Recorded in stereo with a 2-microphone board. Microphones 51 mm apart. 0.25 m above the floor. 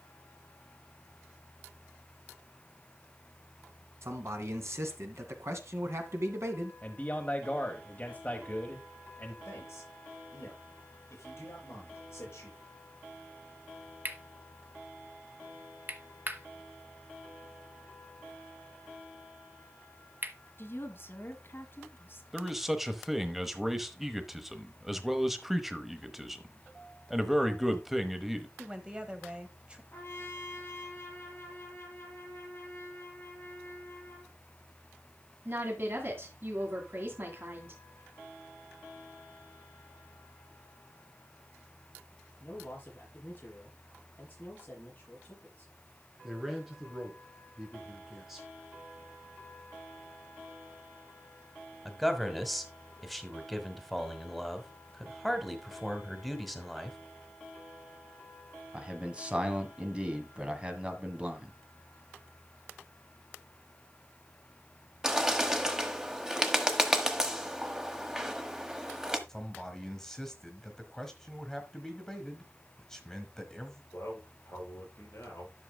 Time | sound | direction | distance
4.0 | a man speaking | 60° right (ahead or behind) | 1.9 m
6.8 | a man speaking | 25° left (ahead or behind) | 1.2 m
9.4 | a man speaking | 55° left (ahead or behind) | 7.5 m
14.1 | cutlery clinking | 40° right (ahead or behind) | 1.0 m
20.6 | a woman speaking | 45° left (ahead or behind) | 1.7 m
22.3 | a man speaking | 5° right (ahead or behind) | 1.0 m
28.6 | a woman speaking | 20° right (ahead or behind) | 1.3 m
29.9 | a trumpet | 40° left (ahead or behind) | 5 m
35.5 | a woman speaking | 45° right (ahead or behind) | 2.5 m
42.4 | a man speaking | 30° left (ahead or behind) | 6.5 m
46.2 | a man speaking | 10° right (ahead or behind) | 4 m
51.9 | a man speaking | centre (ahead or behind) | 1.5 m
58.7 | a man speaking | 20° right (ahead or behind) | 1.8 m
65.0 | a bird | 10° right (ahead or behind) | 1.2 m
69.3 | a man speaking | 10° left (ahead or behind) | 1.5 m
73.9 | a man speaking | 55° left (ahead or behind) | 5.5 m